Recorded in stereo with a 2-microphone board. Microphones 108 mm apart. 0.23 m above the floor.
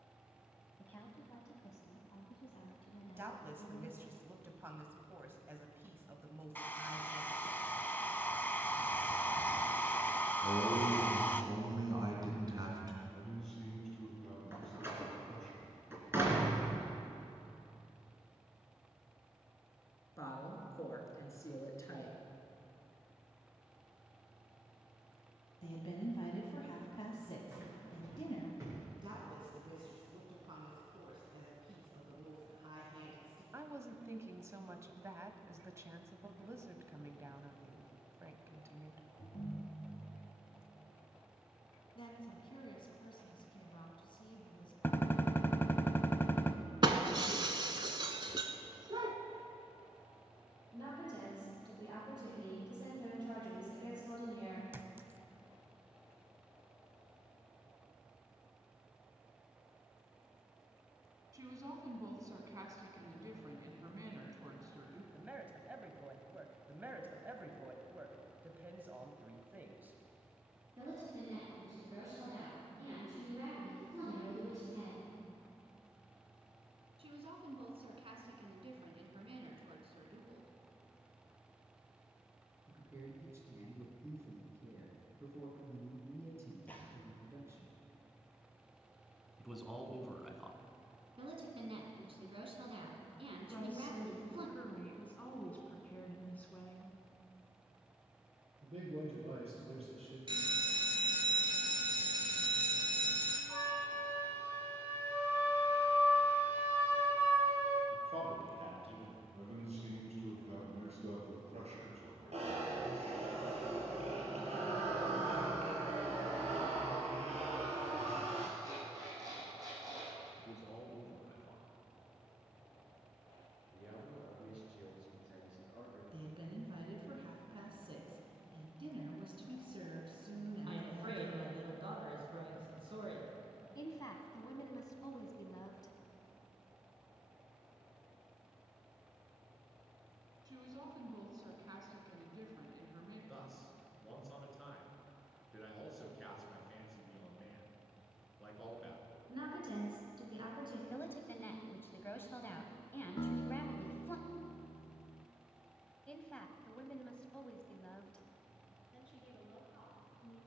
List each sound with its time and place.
0.8 s a woman speaking: 15° left (ahead or behind), 1.2 m; by 4.2 s 65° left (ahead or behind), 2.5 m
3.2 s a woman speaking: 20° right (ahead or behind), 1.4 m
6.5 s a hair dryer: 15° left (ahead or behind), 0.6 m
10.4 s a man speaking: 35° right (ahead or behind), 3 m
13.1 s a man speaking: centre (ahead or behind), 6.5 m
14.5 s a door slam: 20° right (ahead or behind), 2.5 m
20.2 s a woman speaking: 30° left (ahead or behind), 2.5 m
25.6 s a woman speaking: 45° left (ahead or behind), 1.6 m
27.5 s footsteps: 25° right (ahead or behind), 5 m; by 28.9 s 30° right (ahead or behind), 5.5 m
29.0 s a woman speaking: 45° right (ahead or behind), 2.5 m
33.5 s a woman speaking: 25° right (ahead or behind), 1.0 m
39.2 s a ringtone: 50° left (ahead or behind), 2.5 m
42.0 s a woman speaking: 50° left (ahead or behind), 2.5 m
44.8 s a gunshot: 20° left (ahead or behind), 0.7 m
46.8 s breaking glass: 45° right (ahead or behind), 1.1 m
50.7 s a woman speaking: 40° right (ahead or behind), 6.5 m
54.7 s a clink: 20° right (ahead or behind), 0.6 m
61.3 s a woman speaking: 30° right (ahead or behind), 2 m
65.1 s a man speaking: 15° right (ahead or behind), 1.0 m
66.7 s a man speaking: 15° right (ahead or behind), 1.1 m
70.8 s a woman speaking: 30° right (ahead or behind), 4 m
77.0 s a woman speaking: 60° right (ahead or behind), 2 m
82.7 s a man speaking: 25° right (ahead or behind), 3 m
86.7 s a gunshot: 15° left (ahead or behind), 1.8 m
89.4 s a man speaking: centre (ahead or behind), 1.7 m
91.2 s a woman speaking: 55° right (ahead or behind), 2.5 m
93.5 s a woman speaking: 15° left (ahead or behind), 2.5 m
98.6 s a man speaking: 65° right (ahead or behind), 6 m
100.3 s a bell: 45° right (ahead or behind), 1.8 m
103.5 s a flute: 20° right (ahead or behind), 3.5 m
107.9 s a man speaking: 65° right (ahead or behind), 3.5 m
109.3 s a man speaking: 75° right (ahead or behind), 5 m
112.3 s a zipper: 75° right (ahead or behind), 3 m
118.6 s an alarm clock: 35° right (ahead or behind), 6 m
120.4 s a man speaking: 30° left (ahead or behind), 4.5 m
123.7 s a man speaking: 10° right (ahead or behind), 4.5 m
126.1 s a woman speaking: 50° right (ahead or behind), 2.5 m
130.7 s a woman speaking: 55° right (ahead or behind), 2.5 m
133.8 s a woman speaking: 35° left (ahead or behind), 1.6 m
140.4 s a woman speaking: 35° right (ahead or behind), 2.5 m
143.3 s a man speaking: centre (ahead or behind), 3.5 m
149.3 s a woman speaking: 45° right (ahead or behind), 3 m
150.9 s a woman speaking: 20° left (ahead or behind), 1.3 m
153.2 s a guitar: 45° left (ahead or behind), 0.5 m
156.1 s a woman speaking: 10° left (ahead or behind), 1.2 m
158.9 s a woman speaking: 10° right (ahead or behind), 4 m